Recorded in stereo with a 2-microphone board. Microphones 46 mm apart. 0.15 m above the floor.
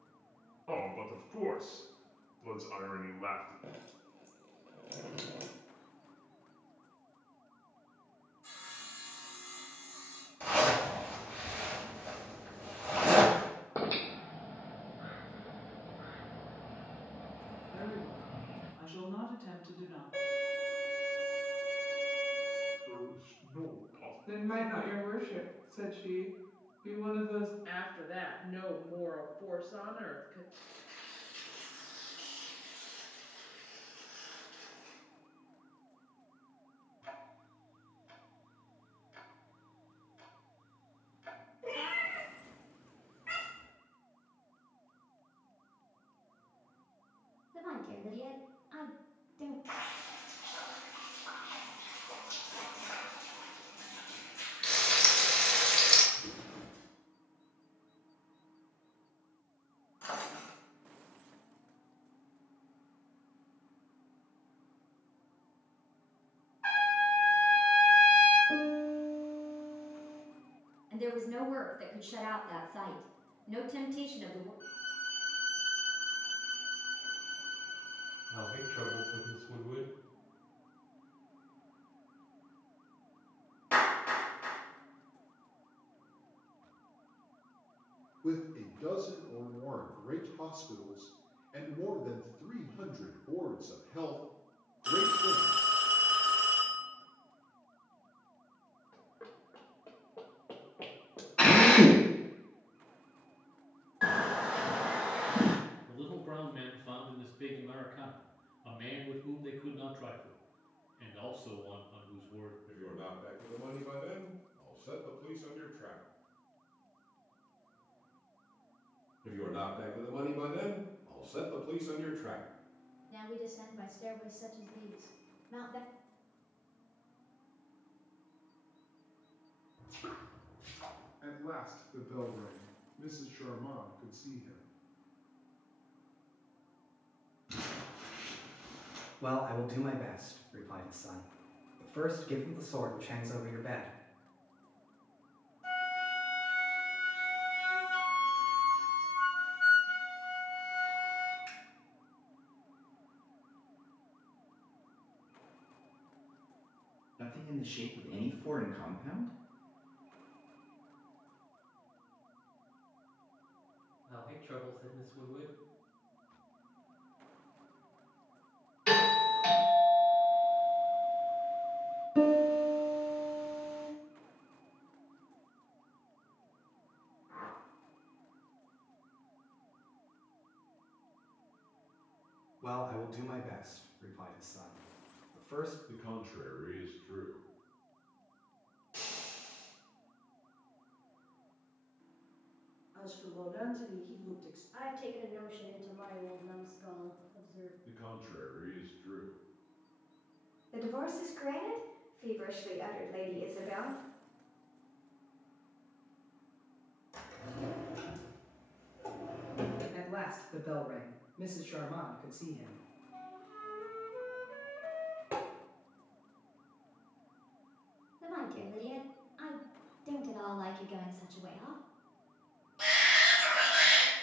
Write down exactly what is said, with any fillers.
Oh, but of course, Blood's irony laughed at me. Very well. I shall not attempt to deny. There was no possibility. Then might not your worship, said she, be one of those. After that, no moral force on earth could. Come on, dear Lydia. I don't. And there was no work that could shut out that sight. No temptation of the world. I'll make trouble for Miss Woodward. With a dozen or more great hospitals and more than three hundred boards of health, Great Britain. The little brown men found in this big Americana a man with whom they could not trifle, and also one on whose word. If you are not back with the money by then, I'll set the police on your track. If you are not back with the money by then, I'll set the police on your track. Now we descend by stairways such as these. Mount that. At last the bell rang. Missus Charmant could see him. Well, I will do my best, replied his son. But first, give him the sword which hangs over your bed. Nothing in the shape of any foreign compound? I'll make trouble, said Miss Woodward. Well, I will do my best, replied his son. But first... The contrary is true. As for Lord Antony, he looked ex- I've taken a notion into my old numbskull, observed. The contrary is true. The divorce is granted? Feverishly uttered Lady Isabel. At last the bell rang. Missus Charmant could see him. Come on, dear Lydia. I don't at all like your going such a way off.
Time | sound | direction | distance
0.7 | a man speaking | 25° right (ahead or behind) | 1.2 m
3.6 | dripping | 50° right (ahead or behind) | 0.5 m
8.4 | sawing | 65° left (ahead or behind) | 0.9 m
10.4 | a zipper | 45° left (ahead or behind) | 2.0 m
13.8 | breathing | 80° left | 1.1 m
17.7 | a woman speaking | 40° left (ahead or behind) | 1.4 m
20.1 | a violin | 50° left (ahead or behind) | 1.9 m
22.9 | a man speaking | 10° left (ahead or behind) | 1.0 m
24.3 | a woman speaking | centre (ahead or behind) | 1.3 m
27.6 | a woman speaking | 20° left (ahead or behind) | 1.6 m
30.5 | tearing paper | 30° left (ahead or behind) | 1.9 m
37.0 | ticking | 30° right (ahead or behind) | 0.7 m
41.6 | a cat meowing | 40° left (ahead or behind) | 1.1 m
47.5 | a woman speaking | 15° right (ahead or behind) | 1.4 m
49.6 | dripping | 75° left (ahead or behind) | 0.7 m
54.6 | frying | 20° left (ahead or behind) | 0.6 m
56.1 | an explosion | 50° left (ahead or behind) | 1.5 m
60.0 | a drawer | 55° left (ahead or behind) | 0.7 m
66.6 | a trumpet | 40° left (ahead or behind) | 1.8 m
68.5 | a piano | 10° right (ahead or behind) | 1.2 m
70.9 | a woman speaking | 10° right (ahead or behind) | 1.5 m
74.6 | a violin | 45° left (ahead or behind) | 0.9 m
78.3 | a man speaking | 35° left (ahead or behind) | 1.9 m
83.7 | a clap | 30° left (ahead or behind) | 1.8 m
88.2 | a man speaking | 30° left (ahead or behind) | 1.8 m
94.8 | a phone ringing | 25° right (ahead or behind) | 1.2 m
98.9 | running footsteps | 45° left (ahead or behind) | 1.0 m
101.4 | a drill | 30° left (ahead or behind) | 0.5 m
104.0 | a bird | 15° right (ahead or behind) | 1.1 m
105.9 | a man speaking | centre (ahead or behind) | 2.0 m
112.7 | a man speaking | 30° left (ahead or behind) | 1.9 m
119.2 | a man speaking | 5° right (ahead or behind) | 1.4 m
123.1 | a woman speaking | 45° left (ahead or behind) | 1.5 m
129.8 | footsteps | 60° left (ahead or behind) | 1.5 m
131.2 | a man speaking | 40° left (ahead or behind) | 1.4 m
137.5 | crumpling | centre (ahead or behind) | 1.5 m
139.2 | a man speaking | 35° left (ahead or behind) | 1.4 m
145.6 | a flute | 15° left (ahead or behind) | 2.0 m
151.5 | scissors | 35° left (ahead or behind) | 2.0 m
157.2 | a man speaking | 40° left (ahead or behind) | 1.4 m
164.1 | a man speaking | 30° left (ahead or behind) | 1.8 m
168.9 | a doorbell | 20° left (ahead or behind) | 1.7 m
172.2 | a piano | 25° right (ahead or behind) | 1.5 m
177.3 | a whoosh | 70° left (ahead or behind) | 0.5 m
182.6 | a man speaking | 5° left (ahead or behind) | 1.2 m
185.9 | a man speaking | 35° left (ahead or behind) | 1.9 m
188.9 | frying | 40° left (ahead or behind) | 1.6 m
192.9 | a woman speaking | 30° left (ahead or behind) | 1.4 m
194.7 | a woman speaking | 25° right (ahead or behind) | 1.2 m
197.8 | a man speaking | 35° left (ahead or behind) | 1.3 m
200.7 | a woman speaking | 40° left (ahead or behind) | 1.9 m
207.1 | a drawer | 70° left (ahead or behind) | 1.2 m
209.9 | a man speaking | 20° left (ahead or behind) | 1.1 m
213.1 | a flute | 55° left (ahead or behind) | 1.7 m
215.3 | tapping | 55° right (ahead or behind) | 0.7 m
218.2 | a woman speaking | 10° left (ahead or behind) | 1.1 m
222.8 | a shout | 5° left (ahead or behind) | 1.8 m